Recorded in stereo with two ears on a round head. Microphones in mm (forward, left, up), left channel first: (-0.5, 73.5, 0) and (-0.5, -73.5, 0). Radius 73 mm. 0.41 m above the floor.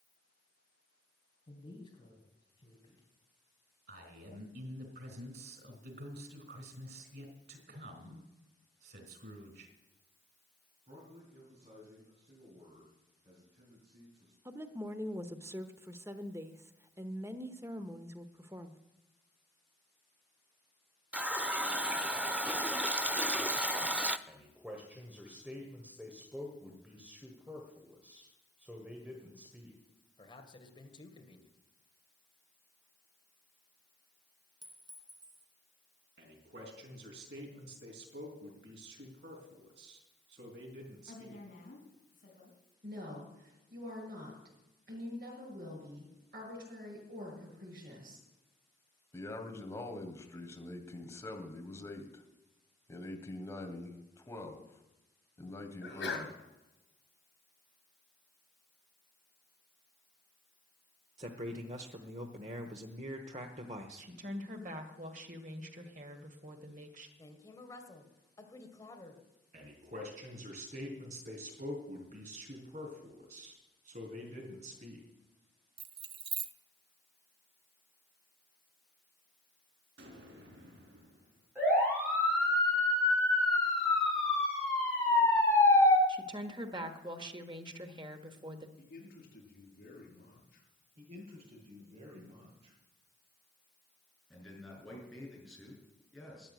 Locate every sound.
1.5 s a man speaking: 30° left (ahead or behind), 2.5 m
3.9 s a man speaking: 70° right (ahead or behind), 3.5 m
10.9 s a man speaking: 40° right (ahead or behind), 5 m
14.4 s a woman speaking: 15° right (ahead or behind), 0.8 m
21.1 s a running tap: 10° right (ahead or behind), 0.5 m
24.3 s a man speaking: 5° right (ahead or behind), 1.9 m
30.2 s a man speaking: 30° left (ahead or behind), 2.0 m
34.6 s a clink: 30° right (ahead or behind), 2.5 m
36.2 s a man speaking: 75° right (ahead or behind), 4 m
41.1 s a woman speaking: 55° left (ahead or behind), 4.5 m
42.8 s a woman speaking: 60° right (ahead or behind), 6 m
49.1 s a man speaking: 20° left (ahead or behind), 2 m
55.8 s a sneeze: 75° left (ahead or behind), 6.5 m
61.2 s a man speaking: 45° right (ahead or behind), 1.1 m
64.0 s a woman speaking: 50° right (ahead or behind), 2.0 m
67.2 s a woman speaking: 20° left (ahead or behind), 2 m
69.5 s a man speaking: 45° right (ahead or behind), 3.5 m
75.8 s keys jangling: 35° right (ahead or behind), 0.9 m
80.0 s an explosion: 80° right, 3.5 m
81.5 s a siren: 10° right (ahead or behind), 6.5 m; by 86.0 s 20° left (ahead or behind), 4 m
86.1 s a woman speaking: 30° right (ahead or behind), 1.2 m
88.8 s a man speaking: 60° left (ahead or behind), 6 m
91.0 s a man speaking: 40° right (ahead or behind), 8 m
94.3 s a man speaking: 5° left (ahead or behind), 6 m